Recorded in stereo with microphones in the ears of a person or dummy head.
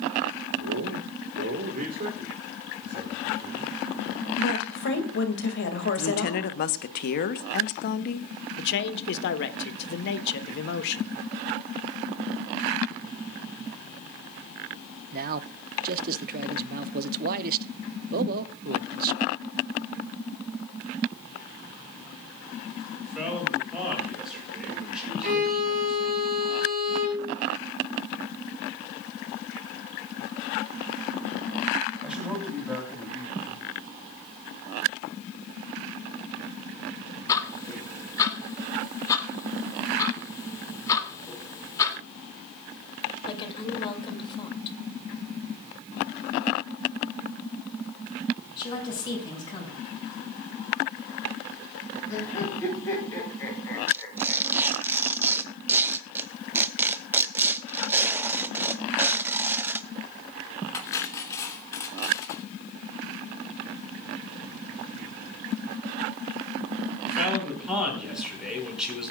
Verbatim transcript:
But Frank wouldn't have had a horse at all. Lieutenant of Musketeers? Asked Gandhi. The change is directed to the nature of emotion. Now, just as the dragon's mouth was its widest, Bobo opens. Fell in the pond yesterday when she was I should hope to be back in the evening. Like an unwelcome thought. She liked to see things coming. I fell in the pond yesterday when she was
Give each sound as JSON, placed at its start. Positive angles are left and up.
{"t": 0.6, "sound": "a man speaking", "side_deg": -80, "distance_m": 1.5}
{"t": 4.4, "sound": "a woman speaking", "side_deg": 60, "distance_m": 2.5}
{"t": 6.0, "sound": "a woman speaking", "side_deg": 50, "distance_m": 1.1}
{"t": 8.6, "sound": "a man speaking", "side_deg": 65, "distance_m": 1.4}
{"t": 15.1, "sound": "a man speaking", "side_deg": -50, "distance_m": 0.8}
{"t": 18.1, "sound": "a thud", "side_deg": -20, "distance_m": 4.5}
{"t": 23.0, "sound": "a man speaking", "side_deg": -5, "distance_m": 8.0}
{"t": 25.2, "sound": "a violin", "side_deg": -45, "distance_m": 8.0}
{"t": 32.0, "sound": "a man speaking", "side_deg": -5, "distance_m": 4.0}
{"t": 37.3, "sound": "ticking", "side_deg": 20, "distance_m": 2.5}
{"t": 43.3, "sound": "a woman speaking", "side_deg": 30, "distance_m": 3.0}
{"t": 48.6, "sound": "a woman speaking", "side_deg": 30, "distance_m": 7.5}
{"t": 52.1, "sound": "laughter", "side_deg": 15, "distance_m": 9.0}
{"t": 53.9, "sound": "tearing paper", "side_deg": -10, "distance_m": 0.8}
{"t": 60.7, "sound": "cutlery clinking", "side_deg": 20, "distance_m": 3.0}
{"t": 67.0, "sound": "a man speaking", "side_deg": -5, "distance_m": 6.5}